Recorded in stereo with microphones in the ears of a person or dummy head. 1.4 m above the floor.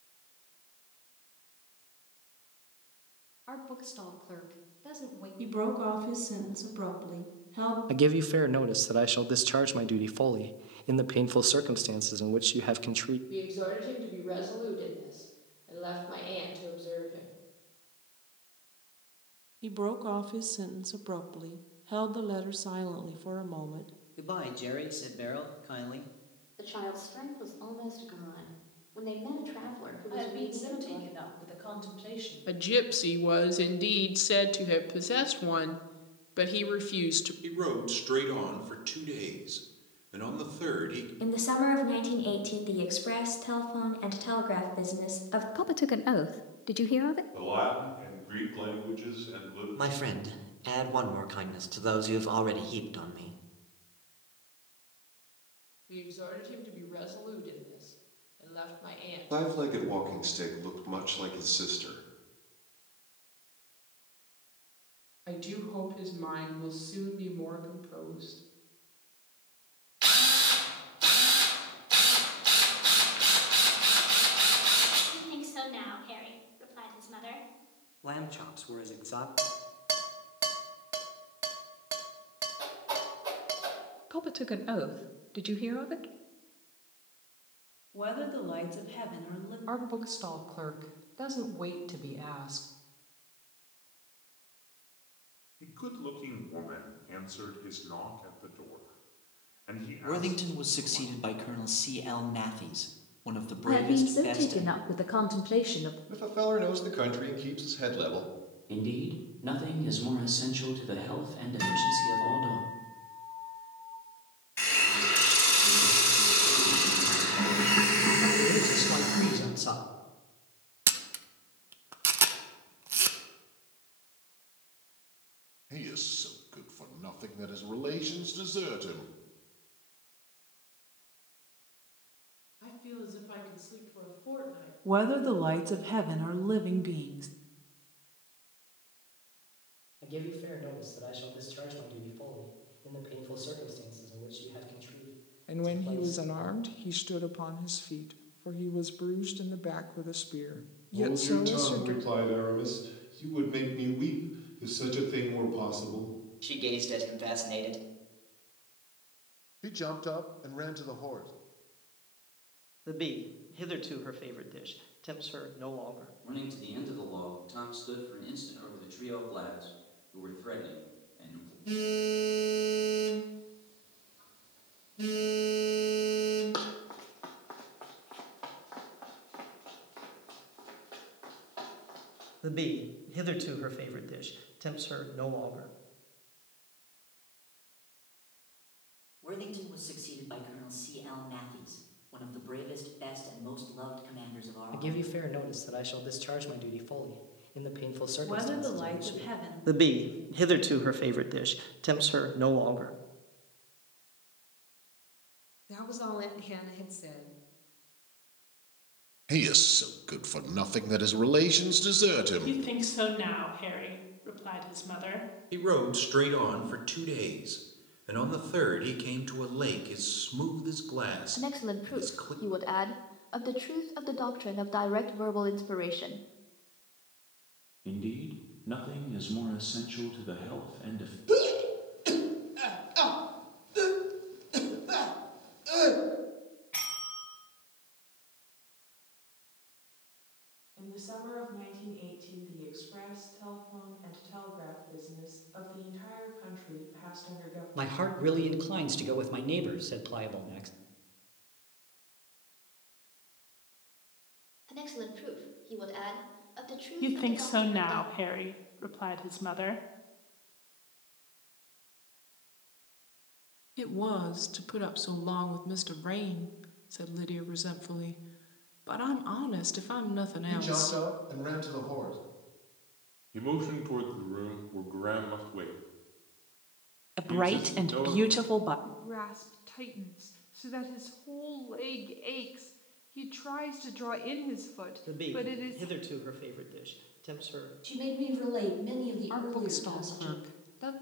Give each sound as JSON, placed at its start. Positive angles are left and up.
{"t": 3.5, "sound": "a woman speaking", "side_deg": 10, "distance_m": 2.5}
{"t": 5.4, "sound": "a woman speaking", "side_deg": -50, "distance_m": 2.5}
{"t": 7.9, "sound": "a man speaking", "side_deg": -85, "distance_m": 0.5}
{"t": 13.3, "sound": "a woman speaking", "side_deg": 15, "distance_m": 3.5}
{"t": 19.6, "sound": "a woman speaking", "side_deg": -30, "distance_m": 0.5}
{"t": 24.2, "sound": "a man speaking", "side_deg": 45, "distance_m": 1.1}
{"t": 26.6, "sound": "a woman speaking", "side_deg": 15, "distance_m": 3.5}
{"t": 30.1, "sound": "a woman speaking", "side_deg": 0, "distance_m": 5.0}
{"t": 32.5, "sound": "a woman speaking", "side_deg": 65, "distance_m": 0.8}
{"t": 37.4, "sound": "a man speaking", "side_deg": -45, "distance_m": 1.6}
{"t": 41.2, "sound": "a woman speaking", "side_deg": 65, "distance_m": 1.8}
{"t": 45.5, "sound": "a woman speaking", "side_deg": 65, "distance_m": 0.5}
{"t": 47.3, "sound": "a man speaking", "side_deg": -25, "distance_m": 6.0}
{"t": 49.8, "sound": "a man speaking", "side_deg": -70, "distance_m": 1.1}
{"t": 55.9, "sound": "a woman speaking", "side_deg": 60, "distance_m": 2.0}
{"t": 59.3, "sound": "a man speaking", "side_deg": -15, "distance_m": 2.5}
{"t": 65.3, "sound": "a woman speaking", "side_deg": -5, "distance_m": 4.5}
{"t": 70.0, "sound": "a drill", "side_deg": -30, "distance_m": 2.5}
{"t": 75.1, "sound": "a woman speaking", "side_deg": -5, "distance_m": 5.0}
{"t": 78.0, "sound": "a man speaking", "side_deg": 65, "distance_m": 1.2}
{"t": 79.4, "sound": "dishes clattering", "side_deg": -10, "distance_m": 0.8}
{"t": 82.6, "sound": "a whoosh", "side_deg": -25, "distance_m": 2.0}
{"t": 84.1, "sound": "a woman speaking", "side_deg": -5, "distance_m": 1.1}
{"t": 87.9, "sound": "a woman speaking", "side_deg": 40, "distance_m": 2.5}
{"t": 89.7, "sound": "a woman speaking", "side_deg": -15, "distance_m": 1.2}
{"t": 95.6, "sound": "a man speaking", "side_deg": 75, "distance_m": 1.8}
{"t": 100.0, "sound": "a man speaking", "side_deg": 40, "distance_m": 1.6}
{"t": 103.7, "sound": "a woman speaking", "side_deg": 70, "distance_m": 0.6}
{"t": 106.1, "sound": "a man speaking", "side_deg": -55, "distance_m": 1.8}
{"t": 108.7, "sound": "a man speaking", "side_deg": -20, "distance_m": 3.5}
{"t": 111.6, "sound": "a guitar", "side_deg": -30, "distance_m": 5.0}
{"t": 114.6, "sound": "a hiss", "side_deg": 15, "distance_m": 3.5}
{"t": 118.4, "sound": "a man speaking", "side_deg": 65, "distance_m": 1.6}
{"t": 120.9, "sound": "a camera shutter", "side_deg": -15, "distance_m": 0.5}
{"t": 125.7, "sound": "a man speaking", "side_deg": -15, "distance_m": 1.1}
{"t": 132.6, "sound": "a woman speaking", "side_deg": 60, "distance_m": 2.0}
{"t": 134.8, "sound": "a woman speaking", "side_deg": -20, "distance_m": 0.8}
{"t": 140.0, "sound": "a man speaking", "side_deg": 35, "distance_m": 3.0}
{"t": 145.5, "sound": "a woman speaking", "side_deg": 60, "distance_m": 0.7}
{"t": 150.9, "sound": "a man speaking", "side_deg": -35, "distance_m": 3.0}
{"t": 156.4, "sound": "a man speaking", "side_deg": -35, "distance_m": 2.5}
{"t": 159.6, "sound": "a man speaking", "side_deg": 20, "distance_m": 0.9}
{"t": 162.9, "sound": "a man speaking", "side_deg": 0, "distance_m": 0.9}
{"t": 166.2, "sound": "a man speaking", "side_deg": 15, "distance_m": 3.0}
{"t": 171.6, "sound": "a phone buzzing", "side_deg": -40, "distance_m": 2.0}
{"t": 176.5, "sound": "running footsteps", "side_deg": 25, "distance_m": 2.5}
{"t": 182.4, "sound": "a man speaking", "side_deg": -55, "distance_m": 0.9}
{"t": 189.2, "sound": "a man speaking", "side_deg": 10, "distance_m": 4.0}
{"t": 194.7, "sound": "a man speaking", "side_deg": 75, "distance_m": 1.3}
{"t": 198.2, "sound": "a woman speaking", "side_deg": -5, "distance_m": 2.5}
{"t": 199.7, "sound": "a man speaking", "side_deg": -55, "distance_m": 0.6}
{"t": 205.7, "sound": "a woman speaking", "side_deg": 65, "distance_m": 1.5}
{"t": 209.3, "sound": "a man speaking", "side_deg": -55, "distance_m": 0.5}
{"t": 212.4, "sound": "a woman speaking", "side_deg": 45, "distance_m": 2.0}
{"t": 215.5, "sound": "a man speaking", "side_deg": -65, "distance_m": 0.9}
{"t": 221.3, "sound": "a woman speaking", "side_deg": 25, "distance_m": 0.8}
{"t": 227.8, "sound": "a man speaking", "side_deg": 5, "distance_m": 1.5}
{"t": 231.3, "sound": "a shout", "side_deg": -60, "distance_m": 1.8}
{"t": 236.7, "sound": "a bell", "side_deg": 10, "distance_m": 3.5}
{"t": 240.8, "sound": "a woman speaking", "side_deg": -30, "distance_m": 6.0}
{"t": 247.8, "sound": "a man speaking", "side_deg": -55, "distance_m": 1.5}
{"t": 254.7, "sound": "a woman speaking", "side_deg": 0, "distance_m": 3.5}
{"t": 257.0, "sound": "a woman speaking", "side_deg": 25, "distance_m": 0.7}
{"t": 263.8, "sound": "a woman speaking", "side_deg": 65, "distance_m": 0.9}
{"t": 270.5, "sound": "a man speaking", "side_deg": -30, "distance_m": 4.5}
{"t": 273.3, "sound": "a man speaking", "side_deg": -55, "distance_m": 0.9}
{"t": 277.2, "sound": "a woman speaking", "side_deg": -10, "distance_m": 0.7}
{"t": 278.9, "sound": "a woman speaking", "side_deg": 15, "distance_m": 0.5}
{"t": 285.1, "sound": "a man speaking", "side_deg": -35, "distance_m": 0.9}
{"t": 287.8, "sound": "a woman speaking", "side_deg": -30, "distance_m": 6.0}
{"t": 289.3, "sound": "a woman speaking", "side_deg": 80, "distance_m": 1.1}